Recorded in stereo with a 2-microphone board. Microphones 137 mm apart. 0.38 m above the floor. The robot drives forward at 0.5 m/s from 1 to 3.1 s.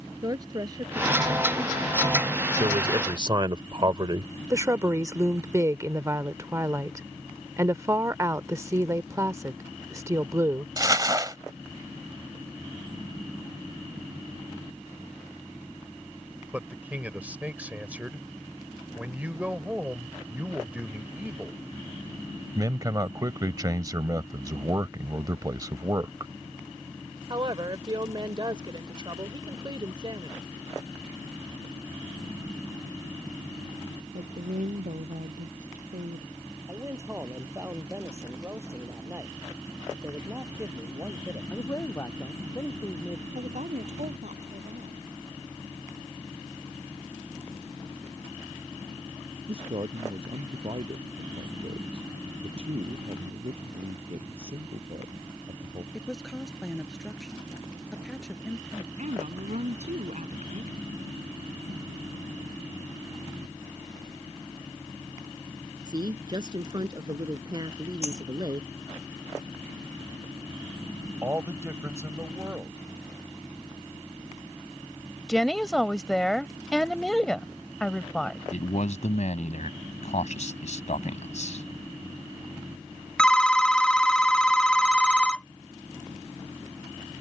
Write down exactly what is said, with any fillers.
George Thresher. There was every sign of poverty. The shrubberies loomed big in the violet twilight, and afar out the sea lay placid, steel blue. But the king of the snakes answered, "When you go home, you will do me evil." Men cannot quickly change their methods of working or their place of work. However, if the old man does get into trouble, he can plead insanity. Like the rainbow red fade. I went home and found venison roasting that night. They would not give me one bit of it. I was wearing black then. Venison was made for the body of whole hot. This garden was undivided in one place, the two having originally been a single bed at the whole. It was caused by an obstruction, a patch of imprint, and on the room too, Alec. See, just in front of the little path leading to the lake. All the difference in the world. Jenny is always there, and Amelia, I replied. It was the man-eater, cautiously stalking us.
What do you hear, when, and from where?
0.2 s a woman speaking: 30° right (ahead or behind); by 3.3 s 25° right (ahead or behind)
2.6 s a man speaking: 35° right (ahead or behind)
4.5 s a woman speaking: 20° right (ahead or behind)
10.8 s crumpling: 30° right (ahead or behind)
16.5 s a man speaking: 10° right (ahead or behind)
22.6 s a man speaking: 30° right (ahead or behind)
27.3 s a woman speaking: 35° right (ahead or behind)
34.1 s a woman speaking: 75° right (ahead or behind)
36.7 s a man speaking: 20° right (ahead or behind)
41.5 s a man speaking: 25° left (ahead or behind)
43.3 s a woman speaking: 65° right (ahead or behind)
49.5 s a man speaking: 45° right (ahead or behind)
55.9 s a woman speaking: centre (ahead or behind)
59.0 s a woman speaking: 65° right (ahead or behind)
65.8 s a woman speaking: 35° right (ahead or behind)
68.0 s a dropped coin: 60° left (ahead or behind)
71.2 s a man speaking: 20° right (ahead or behind)
75.3 s a woman speaking: 5° left (ahead or behind)
78.5 s a man speaking: 65° left (ahead or behind)
83.2 s a phone ringing: 5° left (ahead or behind)